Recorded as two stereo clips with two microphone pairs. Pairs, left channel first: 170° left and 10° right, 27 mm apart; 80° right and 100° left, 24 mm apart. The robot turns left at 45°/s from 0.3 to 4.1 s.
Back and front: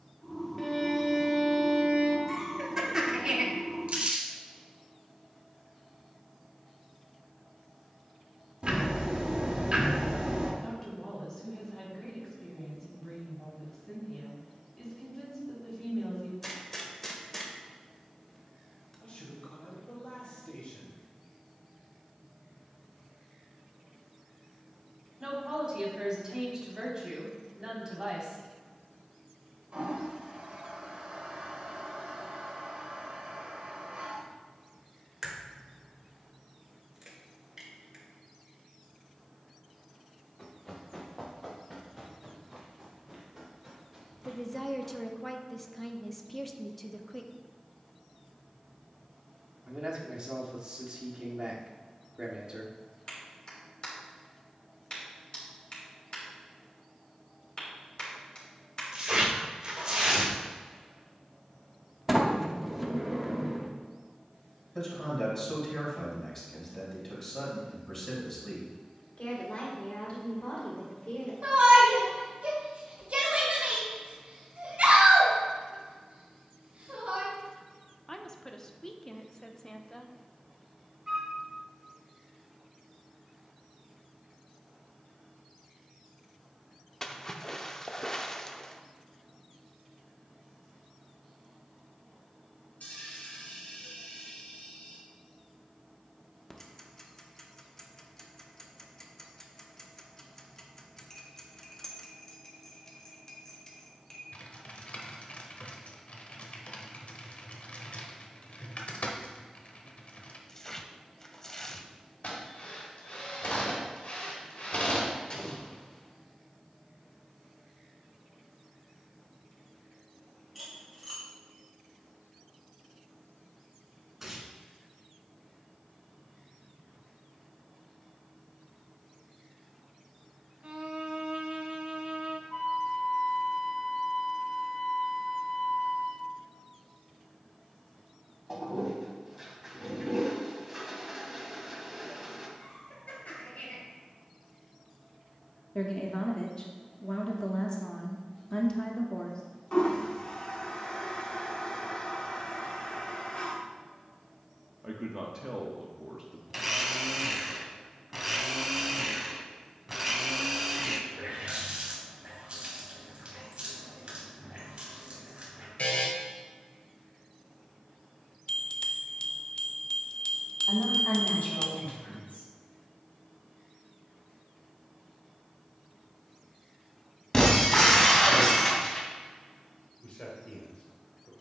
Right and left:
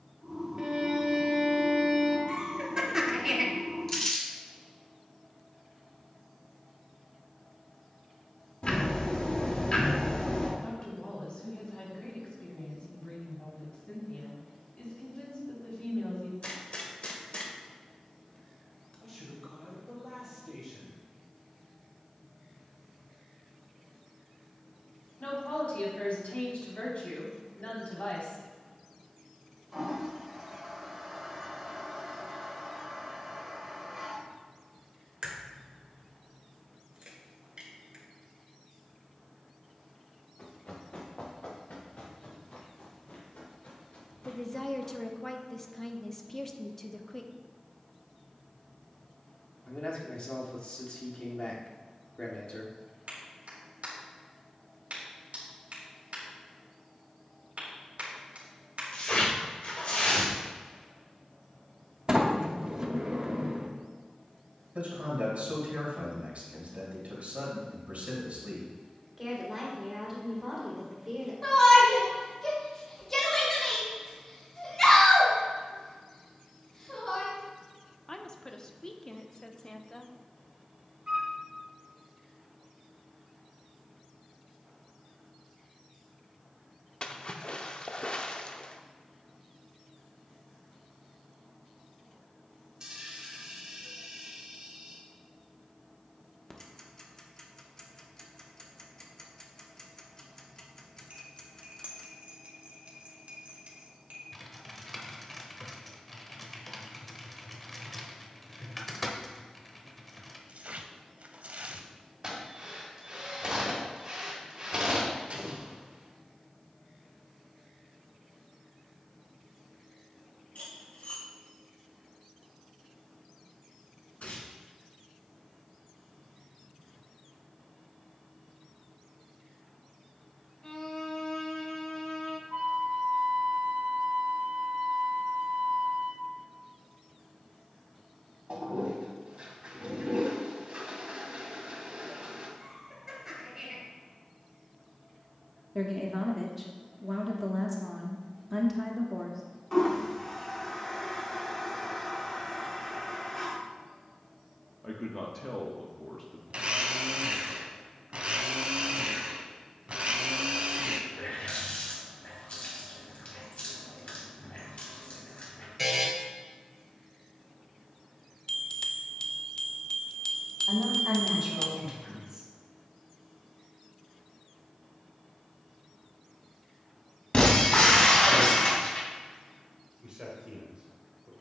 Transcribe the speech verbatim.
doctor Wallace, who has had great experience in breaking bond with Cynthia, is convinced that the female is either. I should have got out at the last station. No quality of hers attained to virtue, none to vice. The desire to requite this kindness pierced me to the quick. I've been asking myself what since he came back. Graham answered. Such conduct so terrified the Mexicans that they took sudden and precipitous leave. Scared the life clear out of me body with the fear that... Who are you? Get, get away from me! No! Who are you? I must put a squeak in it, said Santa. Sergei Ivanovich wound up the last line, untied the horse. I could not tell, of course, that... A not unnatural inference. We sat at ease, but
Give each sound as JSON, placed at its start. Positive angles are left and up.
{"t": 0.6, "sound": "a violin", "azimuth_deg": 90, "distance_m": 0.9}
{"t": 2.3, "sound": "laughter", "azimuth_deg": 70, "distance_m": 1.5}
{"t": 3.9, "sound": "crumpling", "azimuth_deg": -15, "distance_m": 1.9}
{"t": 8.6, "sound": "ticking", "azimuth_deg": -50, "distance_m": 1.7}
{"t": 10.6, "sound": "a woman speaking", "azimuth_deg": -125, "distance_m": 3.0}
{"t": 16.4, "sound": "a gunshot", "azimuth_deg": -120, "distance_m": 1.5}
{"t": 19.0, "sound": "a man speaking", "azimuth_deg": -160, "distance_m": 2.0}
{"t": 25.2, "sound": "a woman speaking", "azimuth_deg": -80, "distance_m": 3.0}
{"t": 29.7, "sound": "a toilet flushing", "azimuth_deg": 20, "distance_m": 1.6}
{"t": 35.2, "sound": "a crack", "azimuth_deg": 55, "distance_m": 1.8}
{"t": 40.4, "sound": "running footsteps", "azimuth_deg": -125, "distance_m": 2.5}
{"t": 44.2, "sound": "a woman speaking", "azimuth_deg": -125, "distance_m": 0.7}
{"t": 49.7, "sound": "a man speaking", "azimuth_deg": -55, "distance_m": 1.5}
{"t": 53.1, "sound": "a clap", "azimuth_deg": 115, "distance_m": 3.0}
{"t": 58.9, "sound": "tearing paper", "azimuth_deg": -70, "distance_m": 3.0}
{"t": 62.1, "sound": "a sliding door", "azimuth_deg": 70, "distance_m": 1.1}
{"t": 64.8, "sound": "a man speaking", "azimuth_deg": 95, "distance_m": 3.5}
{"t": 69.2, "sound": "a woman speaking", "azimuth_deg": 170, "distance_m": 2.0}
{"t": 71.4, "sound": "a shout", "azimuth_deg": -10, "distance_m": 2.0}
{"t": 78.1, "sound": "a woman speaking", "azimuth_deg": -135, "distance_m": 0.8}
{"t": 81.1, "sound": "a flute", "azimuth_deg": 50, "distance_m": 1.8}
{"t": 87.0, "sound": "a splash", "azimuth_deg": -125, "distance_m": 0.6}
{"t": 92.8, "sound": "a dropped coin", "azimuth_deg": 160, "distance_m": 3.0}
{"t": 96.5, "sound": "ticking", "azimuth_deg": -135, "distance_m": 0.9}
{"t": 101.1, "sound": "cutlery clinking", "azimuth_deg": 100, "distance_m": 1.4}
{"t": 104.3, "sound": "typing on a keyboard", "azimuth_deg": -165, "distance_m": 1.0}
{"t": 110.5, "sound": "tearing paper", "azimuth_deg": 100, "distance_m": 0.7}
{"t": 112.2, "sound": "a drill", "azimuth_deg": 150, "distance_m": 2.5}
{"t": 115.3, "sound": "an explosion", "azimuth_deg": 120, "distance_m": 1.4}
{"t": 120.5, "sound": "cutlery clinking", "azimuth_deg": -105, "distance_m": 3.0}
{"t": 124.2, "sound": "tearing paper", "azimuth_deg": -90, "distance_m": 1.6}
{"t": 130.6, "sound": "a violin", "azimuth_deg": -35, "distance_m": 0.7}
{"t": 132.5, "sound": "a flute", "azimuth_deg": 110, "distance_m": 3.5}
{"t": 138.5, "sound": "a toilet flushing", "azimuth_deg": 60, "distance_m": 1.4}
{"t": 142.6, "sound": "laughter", "azimuth_deg": 170, "distance_m": 3.5}
{"t": 145.8, "sound": "a woman speaking", "azimuth_deg": 170, "distance_m": 1.0}
{"t": 149.7, "sound": "a toilet flushing", "azimuth_deg": -155, "distance_m": 1.0}
{"t": 154.8, "sound": "a man speaking", "azimuth_deg": -20, "distance_m": 0.9}
{"t": 156.5, "sound": "a blender", "azimuth_deg": 65, "distance_m": 1.0}
{"t": 161.1, "sound": "a running tap", "azimuth_deg": -55, "distance_m": 2.5}
{"t": 165.8, "sound": "a buzzer", "azimuth_deg": -175, "distance_m": 1.7}
{"t": 168.5, "sound": "a bell", "azimuth_deg": -140, "distance_m": 0.6}
{"t": 170.7, "sound": "a woman speaking", "azimuth_deg": 170, "distance_m": 3.0}
{"t": 177.3, "sound": "breaking glass", "azimuth_deg": -130, "distance_m": 2.0}
{"t": 180.0, "sound": "a man speaking", "azimuth_deg": 140, "distance_m": 2.5}